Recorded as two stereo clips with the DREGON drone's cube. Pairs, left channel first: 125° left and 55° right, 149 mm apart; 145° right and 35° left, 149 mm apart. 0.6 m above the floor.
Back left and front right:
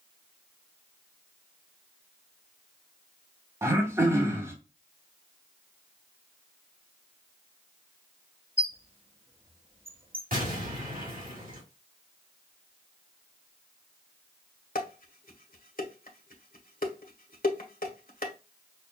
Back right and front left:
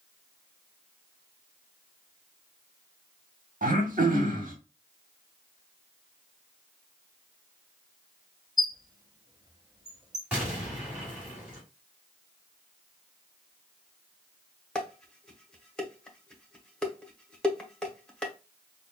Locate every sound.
3.6 s throat clearing: 15° left, 1.2 m
8.6 s a squeak: 20° right, 0.5 m
10.3 s an explosion: 50° right, 3 m
14.8 s dishes clattering: 130° left, 0.9 m